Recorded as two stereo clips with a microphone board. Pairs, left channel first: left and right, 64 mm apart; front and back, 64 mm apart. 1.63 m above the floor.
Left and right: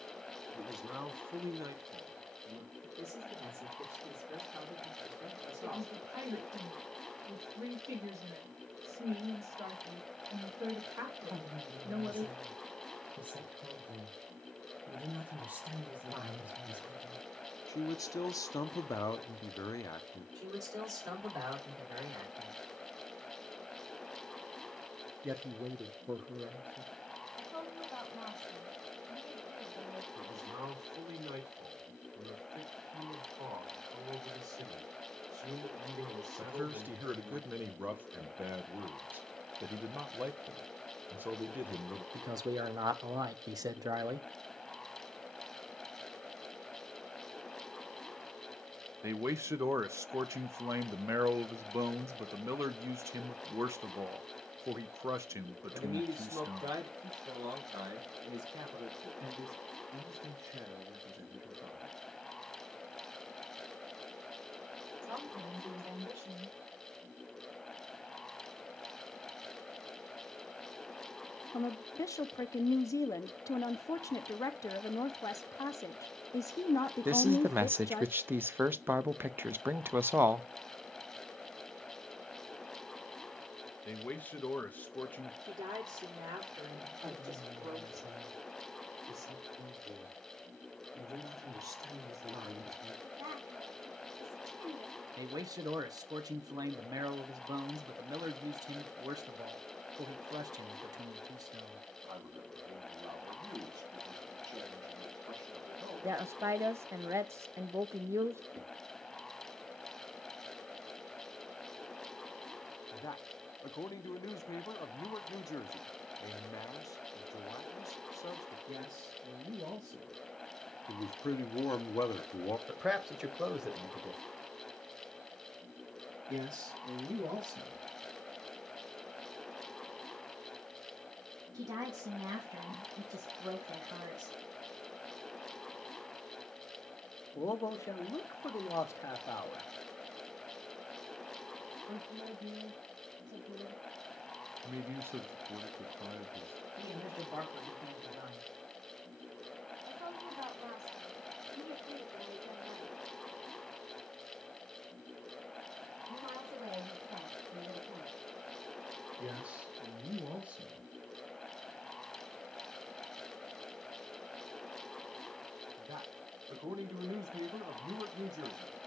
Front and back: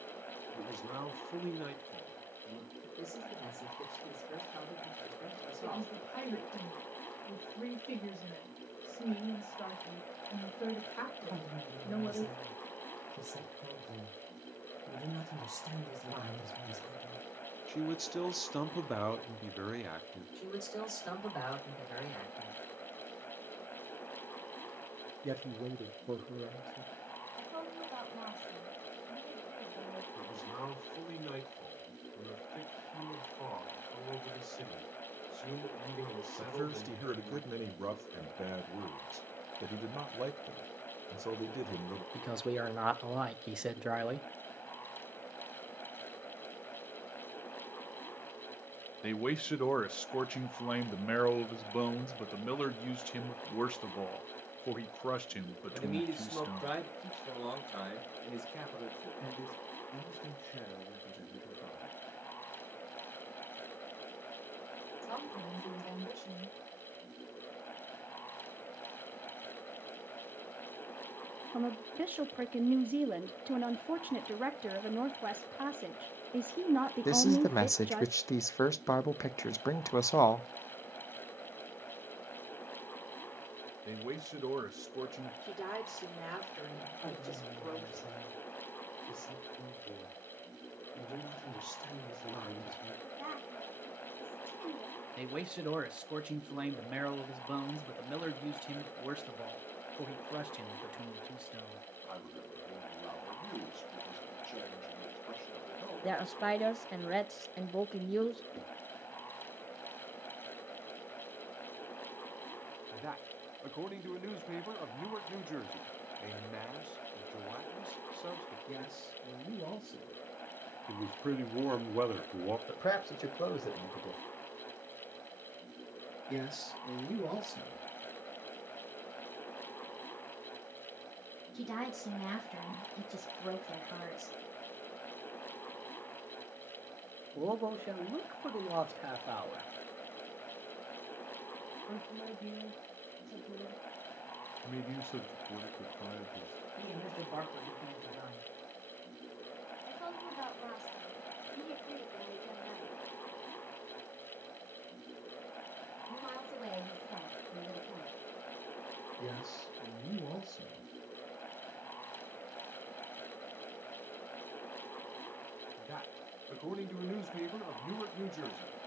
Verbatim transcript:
It is now fully nightfall, and this is the message that is first held at the first branch. It was a pirate canoe with three figures in it, Smee and Starkey, and the third a captain. No other. He said coldly, "We do not understand these lines, Miss Hedda." She would still stump about and be very active. She would still stump about and be very active. Yet he waited for her answer. I told him about Master. It was now fully nightfall, and a thick, humid fog hung over the city. Soon the ending was settled. At first he heard a good many rough and bad words, but he did not like them, and so they did him little. Because we are not alike, he said dryly. They wasted o'er a scorching flame the marrow of his bones, but the miller used him worst of all, for he crushed him between the two stones. The smoke dried, it keeps for a long time, and is capital too. And this indistinct shadow represented her father. Sometimes it was ambition. From a bishopric in New Zealand to an unfortunate director of a Northwest Passage, is he not the this only This is the message judge- which these first Bible pictures bring to us all. They wasted o'er a scorching... He died soon after, and I just broke it. He said coldly, "We do not understand these lines." But that, however, was tender for... They wasted o'er a scorching flame the marrow of his bones, but the miller used him worst of all, for he crushed him between two stones. I remember we were rather amused because of the change in the expression of the helmet. There are spiders and rats and balky mules. That, according to a newspaper of Newark, New Jersey, a mass of gelatinous substance. Yes, and you also. It was pretty warm weather for walking. But perhaps it's your clothes that make a difference. Yes, and you also. He died soon after, and it just broke their hearts. Orwell shall look for the lost half hour. Pray for my dear, said Peter. He made use of the political cry of his... He and Mister Barker began to run. I told him about Master, and he agreed that I had done right. A few miles away he sat and lit a pipe. Yes, and you also. That, according to a newspaper of Newark, New Jersey,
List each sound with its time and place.
0.5 s a man speaking: straight behind, 1.2 m; by 2.9 s 75° right, 1.7 m
3.0 s a man speaking: 140° right, 3.5 m
5.6 s a woman speaking: 55° right, 3 m
11.2 s a woman speaking: 155° right, 1.8 m
17.7 s a man speaking: 90° left, 0.7 m
20.4 s a man speaking: 80° right, 5.5 m
25.2 s a man speaking: 150° right, 0.6 m
27.4 s a woman speaking: straight behind, 2 m
30.1 s a man speaking: 80° right, 5.5 m
36.4 s a man speaking: 150° right, 0.9 m
42.1 s a man speaking: 105° right, 0.8 m
49.0 s a man speaking: 70° right, 0.8 m
55.7 s a man speaking: 100° right, 2.5 m
59.2 s a man speaking: 55° right, 1.7 m
65.0 s a woman speaking: 45° right, 3 m
71.5 s a woman speaking: 120° left, 0.7 m
77.0 s a man speaking: 35° right, 0.5 m
83.8 s a man speaking: 155° left, 1.0 m
85.4 s a woman speaking: 90° right, 5.5 m
87.0 s a woman speaking: 75° right, 5 m
93.0 s a woman speaking: 120° right, 3.5 m
95.2 s a man speaking: 105° right, 1.0 m
102.0 s a man speaking: 95° right, 3 m
106.0 s a woman speaking: 85° right, 0.7 m
108.5 s a whoosh: 90° right, 2 m
112.9 s a man speaking: 110° left, 0.8 m
118.7 s a man speaking: 80° right, 2.5 m
120.9 s a man speaking: 120° left, 0.9 m
122.7 s a man speaking: 10° right, 1.2 m
126.3 s a man speaking: 85° right, 3 m
131.5 s a woman speaking: 85° right, 2.5 m
137.3 s a man speaking: 125° left, 1.2 m
141.9 s a woman speaking: 90° right, 1.7 m
144.6 s a man speaking: 45° right, 0.9 m
146.8 s a man speaking: 155° right, 3 m
149.9 s a woman speaking: 85° right, 5 m
156.1 s a woman speaking: 100° right, 1.9 m
159.2 s a man speaking: 20° right, 2 m
165.8 s a man speaking: 95° right, 2 m